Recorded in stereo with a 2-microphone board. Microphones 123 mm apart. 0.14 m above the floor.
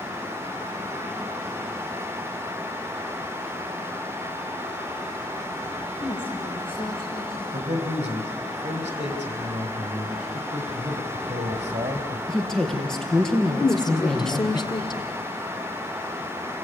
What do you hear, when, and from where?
6.0 s a woman speaking: 45° left (ahead or behind), 8 m
7.5 s a man speaking: 55° right (ahead or behind), 4.5 m
12.3 s a woman speaking: 5° left (ahead or behind), 2.5 m
13.6 s a woman speaking: 35° left (ahead or behind), 2.0 m